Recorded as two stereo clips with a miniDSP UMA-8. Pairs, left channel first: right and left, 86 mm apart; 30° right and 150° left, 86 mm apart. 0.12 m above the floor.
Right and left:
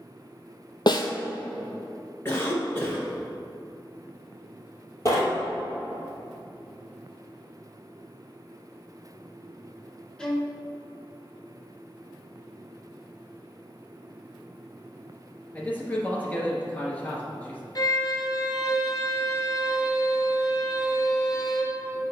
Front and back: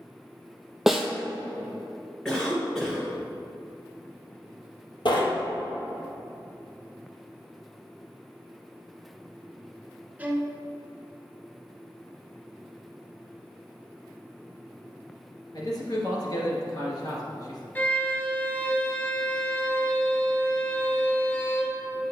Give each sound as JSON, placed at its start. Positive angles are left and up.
{"t": 0.9, "sound": "a snare drum", "azimuth_deg": -120, "distance_m": 0.6}
{"t": 2.2, "sound": "a cough", "azimuth_deg": -110, "distance_m": 1.9}
{"t": 5.0, "sound": "knocking", "azimuth_deg": -40, "distance_m": 1.9}
{"t": 10.2, "sound": "a violin", "azimuth_deg": -160, "distance_m": 0.8}
{"t": 15.5, "sound": "a man speaking", "azimuth_deg": -25, "distance_m": 1.7}
{"t": 17.8, "sound": "a violin", "azimuth_deg": -90, "distance_m": 1.0}